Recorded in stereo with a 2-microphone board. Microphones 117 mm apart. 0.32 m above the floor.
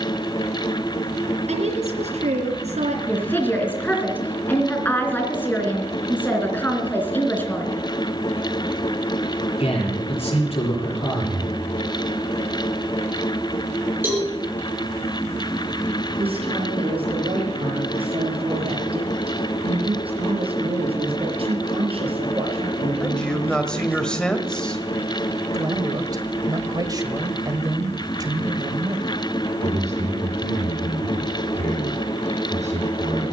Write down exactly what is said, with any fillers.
I knew this was true, so I... Your figure is perfect, and you have eyes like the Syrian, instead of a commonplace Englishwoman. Again, it seemed to look odd. This company is a great part of the Central family, and he was almost amazed he was a bit too conscious of what happened. And you've not seen her since? Well, I looked, not quite sure, and then continued on.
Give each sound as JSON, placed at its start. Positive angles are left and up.
{"t": 1.5, "sound": "a woman speaking", "side_deg": -75, "distance_m": 3.5}
{"t": 3.1, "sound": "a woman speaking", "side_deg": 15, "distance_m": 3.0}
{"t": 9.6, "sound": "a man speaking", "side_deg": 60, "distance_m": 7.5}
{"t": 14.0, "sound": "a cowbell", "side_deg": -20, "distance_m": 6.5}
{"t": 16.2, "sound": "a woman speaking", "side_deg": -55, "distance_m": 5.5}
{"t": 23.0, "sound": "a man speaking", "side_deg": 5, "distance_m": 1.6}
{"t": 25.5, "sound": "a man speaking", "side_deg": -35, "distance_m": 1.6}
{"t": 29.6, "sound": "a man speaking", "side_deg": -75, "distance_m": 6.0}